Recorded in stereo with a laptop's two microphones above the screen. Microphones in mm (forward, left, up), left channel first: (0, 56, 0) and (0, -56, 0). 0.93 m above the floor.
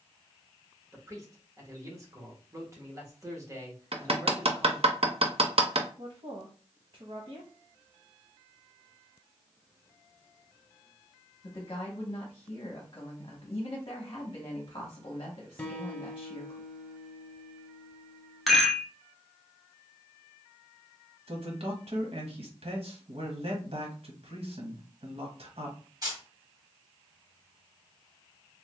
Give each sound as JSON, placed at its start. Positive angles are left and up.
{"t": 0.9, "sound": "a man speaking", "side_deg": -30, "distance_m": 0.9}
{"t": 3.9, "sound": "hammering", "side_deg": -60, "distance_m": 0.6}
{"t": 6.0, "sound": "a woman speaking", "side_deg": -55, "distance_m": 0.8}
{"t": 11.4, "sound": "a woman speaking", "side_deg": 45, "distance_m": 0.9}
{"t": 15.6, "sound": "a guitar", "side_deg": 15, "distance_m": 0.9}
{"t": 18.5, "sound": "a rattle", "side_deg": 0, "distance_m": 0.7}
{"t": 21.3, "sound": "a man speaking", "side_deg": -65, "distance_m": 1.1}
{"t": 26.0, "sound": "a camera shutter", "side_deg": -40, "distance_m": 1.5}